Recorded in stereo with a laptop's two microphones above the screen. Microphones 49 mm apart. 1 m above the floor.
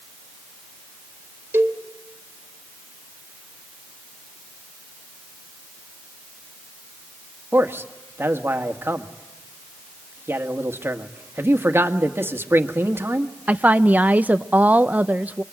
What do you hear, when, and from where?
1.5 s a cowbell: 50° right (ahead or behind), 2 m
7.5 s a man speaking: 50° right (ahead or behind), 1.7 m
13.5 s a woman speaking: 35° right (ahead or behind), 0.6 m